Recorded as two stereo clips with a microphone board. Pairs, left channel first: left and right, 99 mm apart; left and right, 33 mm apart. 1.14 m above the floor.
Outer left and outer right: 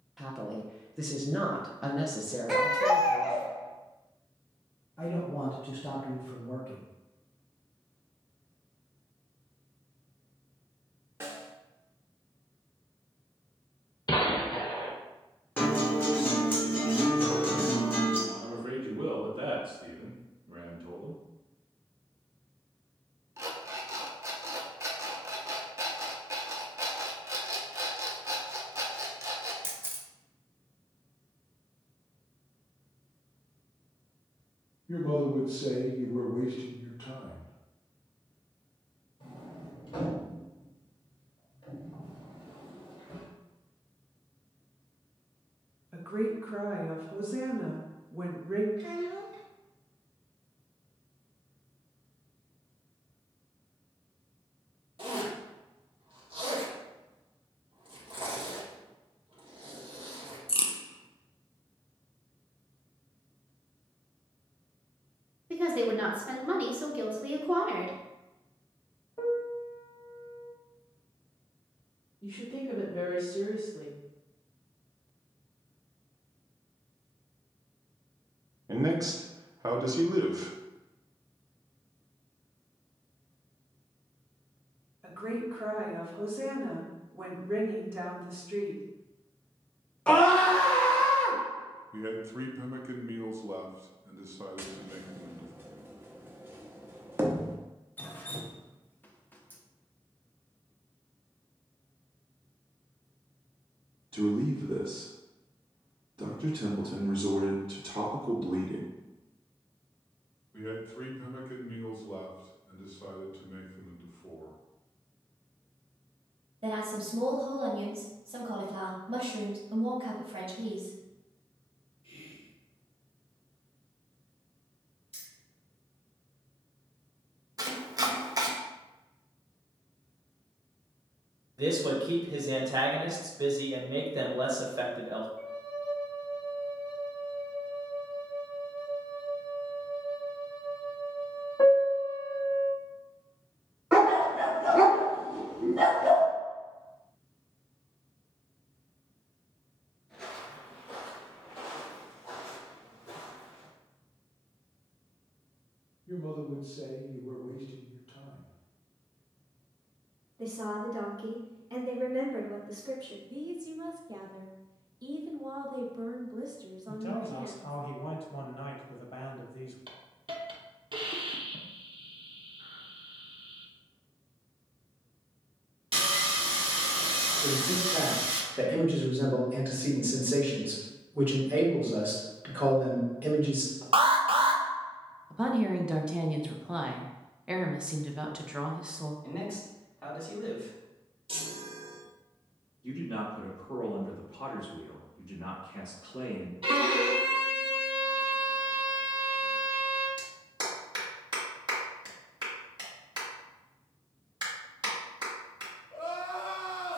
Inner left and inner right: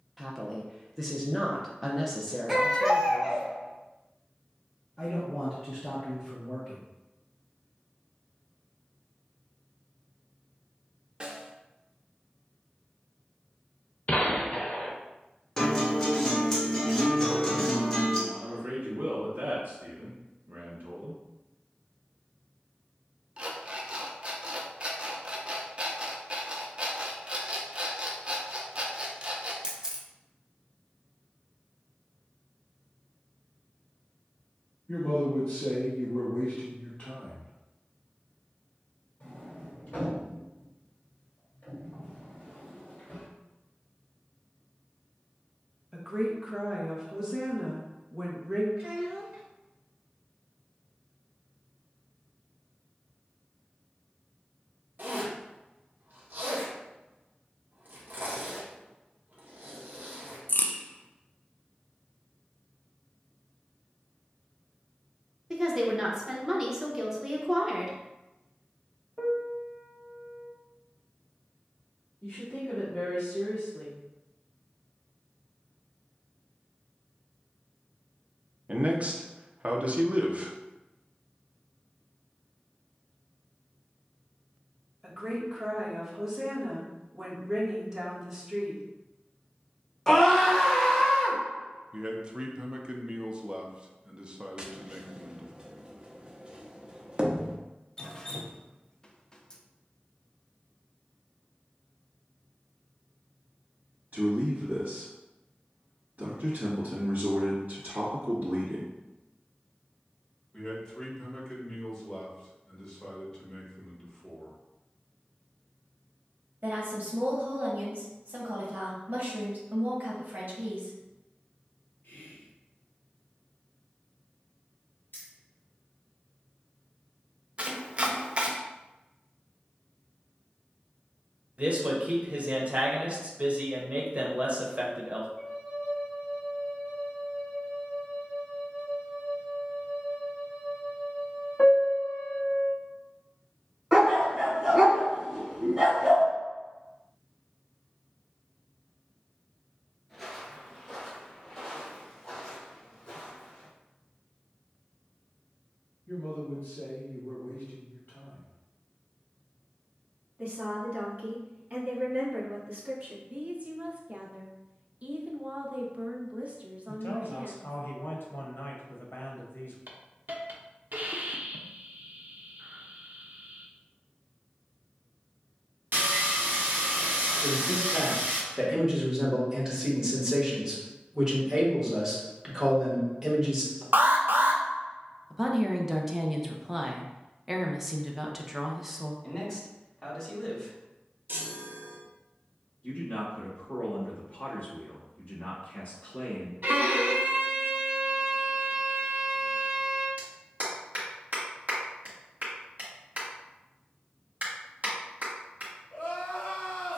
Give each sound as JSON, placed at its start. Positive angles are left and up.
{"t": 0.2, "sound": "a woman speaking", "side_deg": 0, "distance_m": 0.6}
{"t": 2.5, "sound": "a baby crying", "side_deg": 0, "distance_m": 0.9}
{"t": 5.0, "sound": "a man speaking", "side_deg": 20, "distance_m": 1.0}
{"t": 11.2, "sound": "a snare drum", "side_deg": -25, "distance_m": 0.8}
{"t": 14.1, "sound": "a gunshot", "side_deg": 45, "distance_m": 0.8}
{"t": 15.6, "sound": "a guitar", "side_deg": 20, "distance_m": 1.5}
{"t": 18.3, "sound": "a man speaking", "side_deg": -60, "distance_m": 0.8}
{"t": 23.4, "sound": "an alarm clock", "side_deg": -30, "distance_m": 0.6}
{"t": 29.6, "sound": "a camera shutter", "side_deg": -20, "distance_m": 0.6}
{"t": 34.9, "sound": "a man speaking", "side_deg": 35, "distance_m": 1.7}
{"t": 39.2, "sound": "a sliding door", "side_deg": 55, "distance_m": 1.7}
{"t": 45.9, "sound": "a woman speaking", "side_deg": -15, "distance_m": 0.7}
{"t": 48.8, "sound": "a child speaking", "side_deg": -40, "distance_m": 1.9}
{"t": 55.0, "sound": "a zipper", "side_deg": -60, "distance_m": 1.4}
{"t": 60.5, "sound": "a crack", "side_deg": 65, "distance_m": 0.5}
{"t": 65.5, "sound": "a woman speaking", "side_deg": -15, "distance_m": 1.1}
{"t": 69.2, "sound": "a piano", "side_deg": 35, "distance_m": 0.7}
{"t": 72.2, "sound": "a woman speaking", "side_deg": 45, "distance_m": 2.0}
{"t": 78.7, "sound": "a man speaking", "side_deg": -35, "distance_m": 0.6}
{"t": 85.0, "sound": "a woman speaking", "side_deg": -20, "distance_m": 1.8}
{"t": 90.1, "sound": "a scream", "side_deg": 10, "distance_m": 1.1}
{"t": 91.9, "sound": "a man speaking", "side_deg": -25, "distance_m": 0.5}
{"t": 94.6, "sound": "tapping", "side_deg": -25, "distance_m": 0.6}
{"t": 98.0, "sound": "dripping", "side_deg": 20, "distance_m": 0.5}
{"t": 104.1, "sound": "a man speaking", "side_deg": -65, "distance_m": 1.9}
{"t": 110.5, "sound": "a man speaking", "side_deg": 20, "distance_m": 1.5}
{"t": 116.6, "sound": "a woman speaking", "side_deg": -65, "distance_m": 1.2}
{"t": 122.0, "sound": "whispering", "side_deg": 65, "distance_m": 1.1}
{"t": 125.1, "sound": "keys jangling", "side_deg": 70, "distance_m": 1.9}
{"t": 127.6, "sound": "chopping", "side_deg": -35, "distance_m": 0.6}
{"t": 131.6, "sound": "a man speaking", "side_deg": -40, "distance_m": 0.9}
{"t": 135.4, "sound": "a flute", "side_deg": 20, "distance_m": 1.7}
{"t": 141.6, "sound": "a piano", "side_deg": 40, "distance_m": 0.8}
{"t": 143.9, "sound": "a dog barking", "side_deg": -10, "distance_m": 1.8}
{"t": 150.1, "sound": "footsteps", "side_deg": 5, "distance_m": 1.2}
{"t": 156.1, "sound": "a man speaking", "side_deg": 65, "distance_m": 1.6}
{"t": 160.4, "sound": "a woman speaking", "side_deg": -45, "distance_m": 1.7}
{"t": 163.2, "sound": "a woman speaking", "side_deg": -40, "distance_m": 0.7}
{"t": 166.9, "sound": "a man speaking", "side_deg": 75, "distance_m": 1.0}
{"t": 169.9, "sound": "a hiss", "side_deg": -60, "distance_m": 0.6}
{"t": 175.9, "sound": "sawing", "side_deg": -70, "distance_m": 0.8}
{"t": 177.4, "sound": "a man speaking", "side_deg": -20, "distance_m": 1.3}
{"t": 183.9, "sound": "an alarm", "side_deg": -65, "distance_m": 0.5}
{"t": 185.3, "sound": "a woman speaking", "side_deg": -10, "distance_m": 0.6}
{"t": 189.2, "sound": "a man speaking", "side_deg": 20, "distance_m": 2.0}
{"t": 191.3, "sound": "a chime", "side_deg": -65, "distance_m": 0.7}
{"t": 192.8, "sound": "a man speaking", "side_deg": 50, "distance_m": 1.9}
{"t": 196.6, "sound": "a violin", "side_deg": -65, "distance_m": 1.0}
{"t": 200.2, "sound": "a clap", "side_deg": -50, "distance_m": 1.6}
{"t": 205.9, "sound": "crying", "side_deg": 55, "distance_m": 1.4}